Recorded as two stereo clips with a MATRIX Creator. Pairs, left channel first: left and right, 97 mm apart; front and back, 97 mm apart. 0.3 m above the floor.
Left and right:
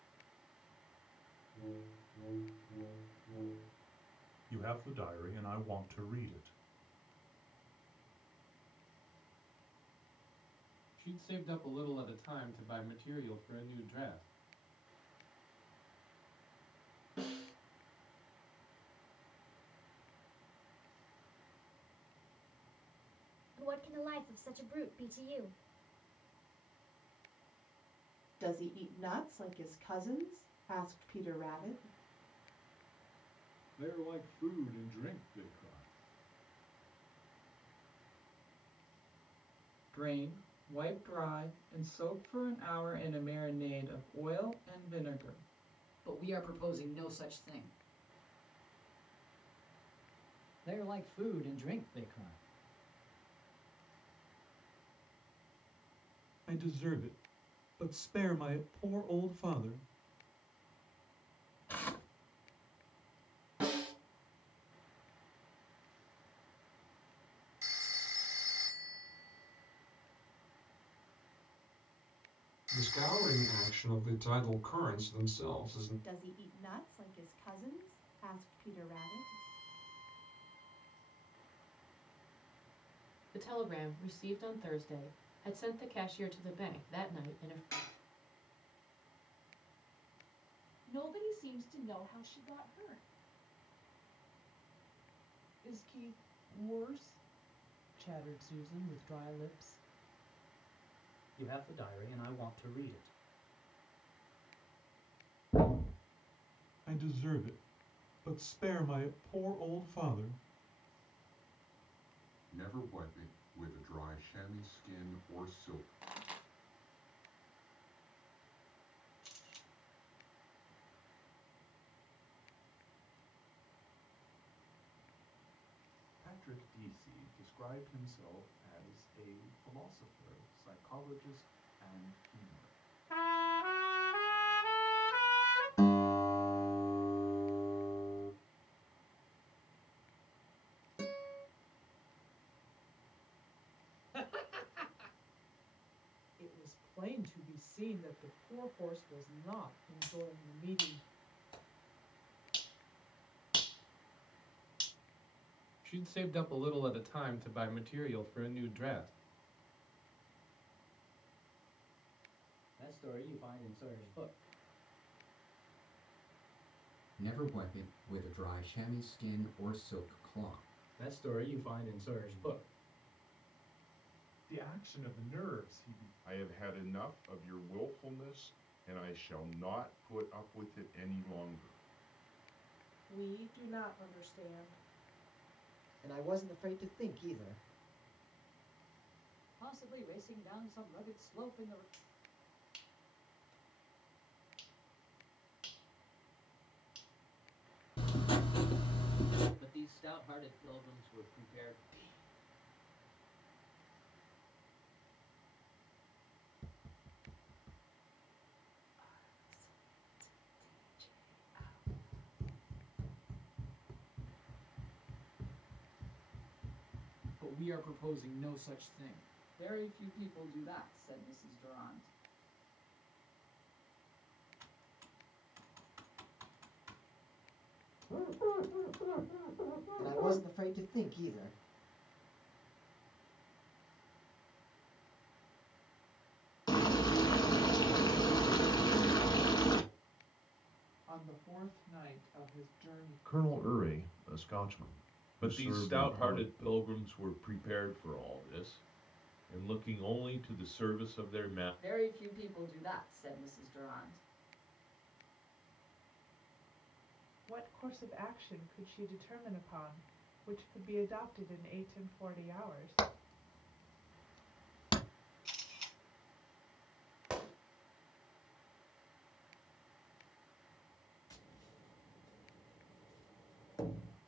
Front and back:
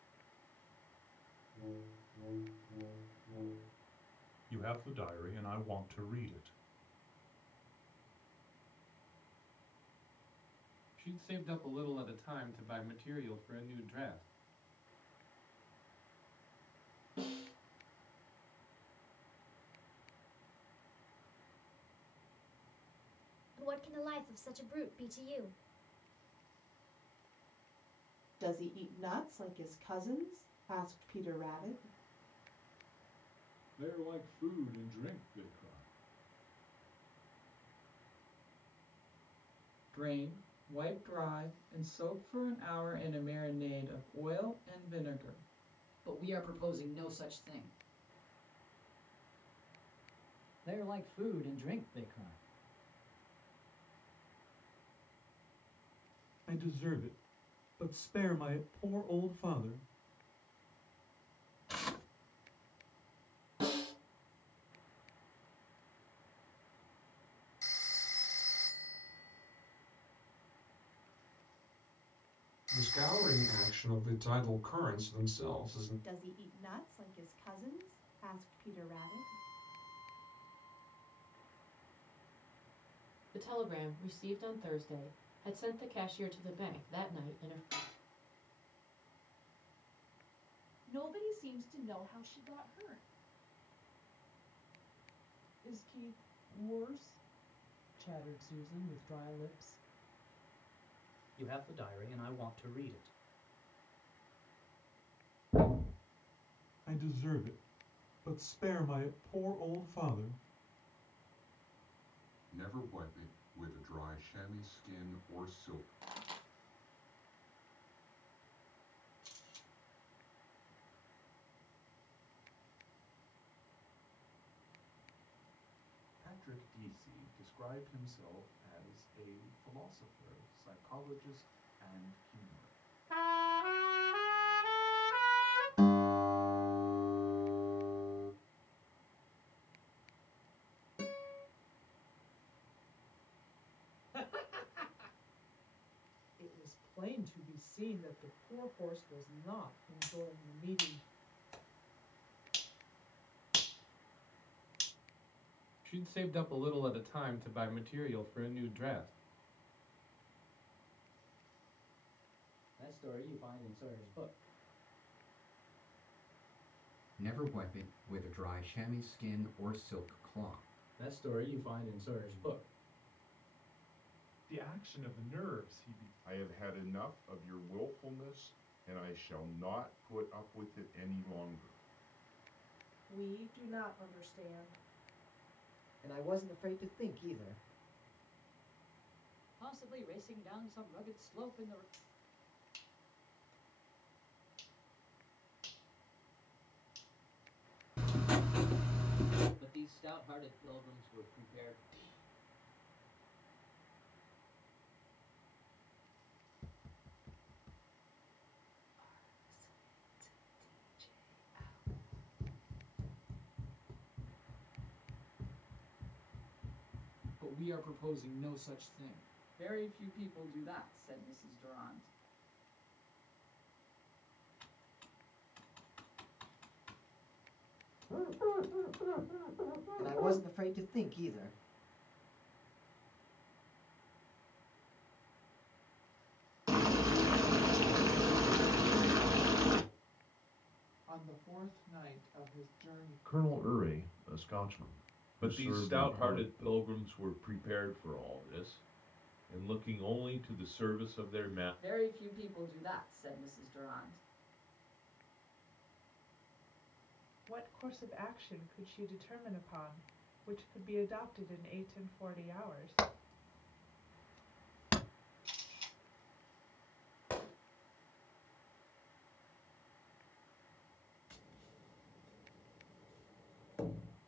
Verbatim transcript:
You have the diary, and I want to read it. She'd saved up a little at a time to buy material for a new dress. What can the life of such a brute be to you? Does he eat nuts like his cousins? Asked Peter Rabbit. They're like food and drink, they cried. Drain, wipe dry, and soak for an hour in a marinade of oil and vinegar. But we are proposing no such thing. They're like food and drink, they cry. I deserve it, but spare my poor old father. The scouring action of the tidal currents themselves isn't... Does he eat nuts like his cousins? Asked Peter Rabbit. The telegram, received on Thursday, had sent the cashier to the bank that night in a... Nobody seems to know how she got hurt. Is Keith worse? Chattered Susan with dry lips. You have the diary, and I want to read it. I deserve it, but spare my poor old father. Never wipe it with a dry chamois skin or soap. Patrick Deasy described himself as a philosopher, psychologist, and humorist. It was plain to be seen that the poor horse was not enjoying the meeting. She'd saved up a little at a time to buy material for a new dress. That story you find in Sawyer's book. Never wipe it with a dry chamois skin or silk cloth. That story you find in Sawyer's book. The action of the nerves. He I have had enough of your willfulness, and I shall not put up with it any longer. We do not understand. And I wasn't afraid to think either. Possibly racing down some rugged slope in the... But these stout-hearted pilgrims were prepared. But we are proposing no such thing. Very few people do that, said Missus Durand. And I wasn't afraid to think either. On the fourth night of his journey, Colonel Urry, a Scotchman, but these stout-hearted pilgrims were prepared for all this, and looking only to the service of their master. Very few people do that, said Missus Durand. What course of action could she determine upon, which could be adopted in eight and forty hours?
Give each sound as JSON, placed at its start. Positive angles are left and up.
{"t": 1.5, "sound": "a whoosh", "azimuth_deg": 140, "distance_m": 2.0}
{"t": 4.5, "sound": "a man speaking", "azimuth_deg": -115, "distance_m": 1.2}
{"t": 11.0, "sound": "a man speaking", "azimuth_deg": 105, "distance_m": 1.5}
{"t": 17.2, "sound": "a snare drum", "azimuth_deg": 175, "distance_m": 2.0}
{"t": 23.6, "sound": "a woman speaking", "azimuth_deg": -100, "distance_m": 1.0}
{"t": 28.4, "sound": "a woman speaking", "azimuth_deg": 150, "distance_m": 1.8}
{"t": 33.8, "sound": "a man speaking", "azimuth_deg": 160, "distance_m": 2.5}
{"t": 39.9, "sound": "a woman speaking", "azimuth_deg": 165, "distance_m": 3.0}
{"t": 46.0, "sound": "a man speaking", "azimuth_deg": 165, "distance_m": 3.0}
{"t": 50.6, "sound": "a man speaking", "azimuth_deg": -170, "distance_m": 1.0}
{"t": 56.5, "sound": "a man speaking", "azimuth_deg": -20, "distance_m": 0.9}
{"t": 61.7, "sound": "tearing paper", "azimuth_deg": 90, "distance_m": 0.7}
{"t": 63.6, "sound": "a snare drum", "azimuth_deg": -165, "distance_m": 2.5}
{"t": 67.6, "sound": "a phone ringing", "azimuth_deg": -40, "distance_m": 0.7}
{"t": 72.7, "sound": "a man speaking", "azimuth_deg": 155, "distance_m": 3.0}
{"t": 76.0, "sound": "a woman speaking", "azimuth_deg": 50, "distance_m": 0.9}
{"t": 78.9, "sound": "a trumpet", "azimuth_deg": 165, "distance_m": 2.5}
{"t": 83.3, "sound": "a woman speaking", "azimuth_deg": 170, "distance_m": 2.0}
{"t": 87.7, "sound": "dishes clattering", "azimuth_deg": 150, "distance_m": 3.0}
{"t": 90.9, "sound": "a woman speaking", "azimuth_deg": 125, "distance_m": 2.0}
{"t": 95.6, "sound": "a woman speaking", "azimuth_deg": -5, "distance_m": 1.0}
{"t": 101.4, "sound": "a man speaking", "azimuth_deg": 70, "distance_m": 1.1}
{"t": 105.5, "sound": "a thud", "azimuth_deg": 135, "distance_m": 0.6}
{"t": 106.9, "sound": "a man speaking", "azimuth_deg": 20, "distance_m": 1.2}
{"t": 112.5, "sound": "a man speaking", "azimuth_deg": 145, "distance_m": 2.5}
{"t": 116.0, "sound": "a pop", "azimuth_deg": -165, "distance_m": 0.8}
{"t": 119.2, "sound": "a camera shutter", "azimuth_deg": 180, "distance_m": 1.7}
{"t": 126.2, "sound": "a man speaking", "azimuth_deg": 145, "distance_m": 2.5}
{"t": 133.1, "sound": "a trumpet", "azimuth_deg": 145, "distance_m": 1.4}
{"t": 135.8, "sound": "a guitar", "azimuth_deg": 140, "distance_m": 0.8}
{"t": 141.0, "sound": "a guitar", "azimuth_deg": -45, "distance_m": 1.6}
{"t": 144.1, "sound": "laughter", "azimuth_deg": 10, "distance_m": 1.2}
{"t": 146.4, "sound": "a woman speaking", "azimuth_deg": -30, "distance_m": 1.0}
{"t": 150.0, "sound": "a finger snap", "azimuth_deg": 85, "distance_m": 1.6}
{"t": 155.8, "sound": "a man speaking", "azimuth_deg": -160, "distance_m": 0.9}
{"t": 162.8, "sound": "a man speaking", "azimuth_deg": 170, "distance_m": 1.3}
{"t": 167.2, "sound": "a man speaking", "azimuth_deg": 105, "distance_m": 2.5}
{"t": 171.0, "sound": "a man speaking", "azimuth_deg": 170, "distance_m": 3.0}
{"t": 174.5, "sound": "a man speaking", "azimuth_deg": 120, "distance_m": 1.7}
{"t": 176.2, "sound": "a man speaking", "azimuth_deg": 165, "distance_m": 1.2}
{"t": 183.1, "sound": "a woman speaking", "azimuth_deg": 135, "distance_m": 2.0}
{"t": 186.0, "sound": "a man speaking", "azimuth_deg": -25, "distance_m": 0.9}
{"t": 189.6, "sound": "a man speaking", "azimuth_deg": 95, "distance_m": 1.4}
{"t": 191.9, "sound": "a finger snap", "azimuth_deg": -170, "distance_m": 1.6}
{"t": 198.0, "sound": "writing", "azimuth_deg": 100, "distance_m": 1.1}
{"t": 199.6, "sound": "a man speaking", "azimuth_deg": 160, "distance_m": 2.5}
{"t": 201.9, "sound": "whispering", "azimuth_deg": -150, "distance_m": 1.6}
{"t": 206.6, "sound": "tapping", "azimuth_deg": -130, "distance_m": 1.2}
{"t": 209.0, "sound": "whispering", "azimuth_deg": 155, "distance_m": 3.0}
{"t": 211.6, "sound": "running footsteps", "azimuth_deg": -100, "distance_m": 0.6}
{"t": 217.4, "sound": "a man speaking", "azimuth_deg": -160, "distance_m": 1.7}
{"t": 219.6, "sound": "a woman speaking", "azimuth_deg": 100, "distance_m": 1.3}
{"t": 224.6, "sound": "typing on a keyboard", "azimuth_deg": -65, "distance_m": 1.1}
{"t": 228.1, "sound": "a squeak", "azimuth_deg": 95, "distance_m": 2.0}
{"t": 230.0, "sound": "a man speaking", "azimuth_deg": 95, "distance_m": 2.0}
{"t": 236.7, "sound": "boiling", "azimuth_deg": 130, "distance_m": 1.0}
{"t": 241.1, "sound": "a woman speaking", "azimuth_deg": -165, "distance_m": 2.0}
{"t": 243.2, "sound": "a man speaking", "azimuth_deg": 160, "distance_m": 0.9}
{"t": 245.4, "sound": "a man speaking", "azimuth_deg": 155, "distance_m": 0.9}
{"t": 251.8, "sound": "a woman speaking", "azimuth_deg": 165, "distance_m": 3.0}
{"t": 257.5, "sound": "a woman speaking", "azimuth_deg": -125, "distance_m": 1.3}
{"t": 263.0, "sound": "hammering", "azimuth_deg": 75, "distance_m": 0.9}
{"t": 265.4, "sound": "a camera shutter", "azimuth_deg": 175, "distance_m": 1.5}
{"t": 267.3, "sound": "a gunshot", "azimuth_deg": -30, "distance_m": 1.0}
{"t": 271.3, "sound": "tapping", "azimuth_deg": 75, "distance_m": 2.0}